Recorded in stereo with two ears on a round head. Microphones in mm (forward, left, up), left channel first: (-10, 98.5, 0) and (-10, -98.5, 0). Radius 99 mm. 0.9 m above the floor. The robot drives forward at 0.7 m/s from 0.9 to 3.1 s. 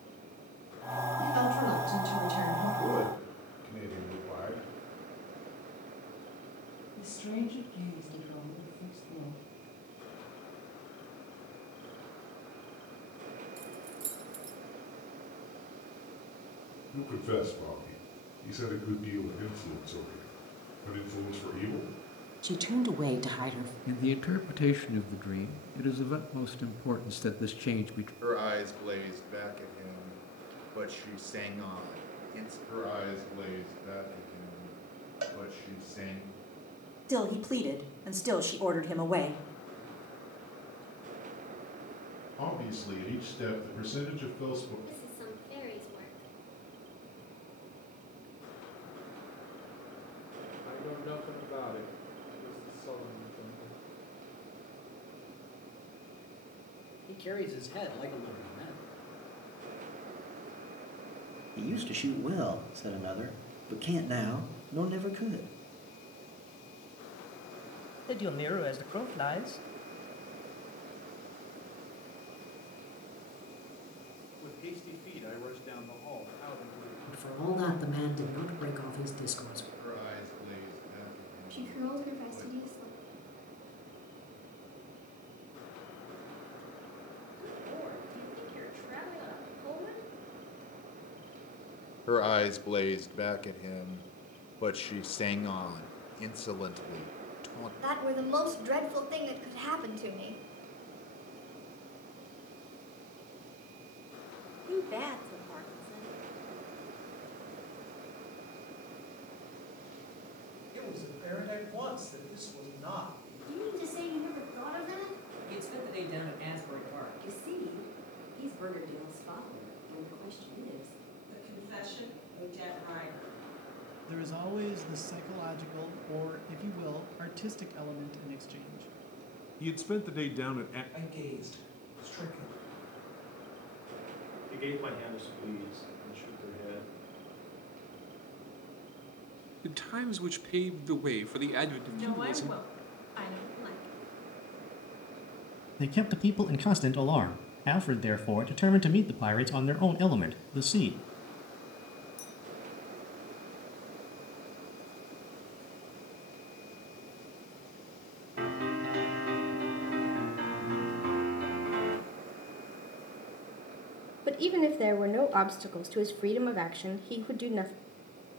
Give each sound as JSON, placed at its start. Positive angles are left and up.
{"t": 1.2, "sound": "a woman speaking", "side_deg": -65, "distance_m": 5.5}
{"t": 2.8, "sound": "a man speaking", "side_deg": -5, "distance_m": 3.5}
{"t": 7.0, "sound": "a woman speaking", "side_deg": 50, "distance_m": 2.0}
{"t": 13.6, "sound": "keys jangling", "side_deg": -60, "distance_m": 0.9}
{"t": 16.9, "sound": "a man speaking", "side_deg": 55, "distance_m": 2.5}
{"t": 22.4, "sound": "a woman speaking", "side_deg": -20, "distance_m": 0.8}
{"t": 23.9, "sound": "a man speaking", "side_deg": 65, "distance_m": 0.8}
{"t": 28.2, "sound": "a man speaking", "side_deg": -55, "distance_m": 1.4}
{"t": 32.7, "sound": "a man speaking", "side_deg": 0, "distance_m": 3.5}
{"t": 35.2, "sound": "a cowbell", "side_deg": -75, "distance_m": 1.4}
{"t": 37.1, "sound": "a man speaking", "side_deg": -15, "distance_m": 1.4}
{"t": 42.4, "sound": "a man speaking", "side_deg": 40, "distance_m": 5.0}
{"t": 44.9, "sound": "a woman speaking", "side_deg": 25, "distance_m": 3.0}
{"t": 50.6, "sound": "a woman speaking", "side_deg": 25, "distance_m": 1.4}
{"t": 57.1, "sound": "a man speaking", "side_deg": 25, "distance_m": 2.0}
{"t": 61.6, "sound": "a man speaking", "side_deg": -30, "distance_m": 1.2}
{"t": 68.1, "sound": "a man speaking", "side_deg": 20, "distance_m": 0.7}
{"t": 74.4, "sound": "a man speaking", "side_deg": 25, "distance_m": 1.8}
{"t": 77.1, "sound": "a man speaking", "side_deg": 65, "distance_m": 2.5}
{"t": 79.8, "sound": "a man speaking", "side_deg": -80, "distance_m": 3.0}
{"t": 81.5, "sound": "a woman speaking", "side_deg": -70, "distance_m": 2.5}
{"t": 87.4, "sound": "a woman speaking", "side_deg": -40, "distance_m": 3.0}
{"t": 92.1, "sound": "a man speaking", "side_deg": 25, "distance_m": 0.5}
{"t": 97.8, "sound": "a woman speaking", "side_deg": -65, "distance_m": 1.5}
{"t": 104.7, "sound": "a woman speaking", "side_deg": -10, "distance_m": 1.6}
{"t": 110.7, "sound": "a woman speaking", "side_deg": -25, "distance_m": 4.0}
{"t": 113.5, "sound": "a woman speaking", "side_deg": -75, "distance_m": 6.5}
{"t": 115.5, "sound": "a man speaking", "side_deg": -80, "distance_m": 4.0}
{"t": 117.2, "sound": "a woman speaking", "side_deg": -70, "distance_m": 1.7}
{"t": 121.3, "sound": "a woman speaking", "side_deg": -85, "distance_m": 6.5}
{"t": 124.1, "sound": "a man speaking", "side_deg": -40, "distance_m": 0.9}
{"t": 129.6, "sound": "a man speaking", "side_deg": 10, "distance_m": 0.7}
{"t": 130.9, "sound": "a woman speaking", "side_deg": -30, "distance_m": 5.0}
{"t": 134.5, "sound": "a man speaking", "side_deg": -40, "distance_m": 3.0}
{"t": 139.6, "sound": "a man speaking", "side_deg": -60, "distance_m": 0.6}
{"t": 141.8, "sound": "a woman speaking", "side_deg": 55, "distance_m": 3.0}
{"t": 145.8, "sound": "a man speaking", "side_deg": 25, "distance_m": 0.5}
{"t": 152.2, "sound": "a clink", "side_deg": 65, "distance_m": 4.0}
{"t": 158.4, "sound": "a piano", "side_deg": -50, "distance_m": 1.4}
{"t": 164.3, "sound": "a woman speaking", "side_deg": -20, "distance_m": 0.6}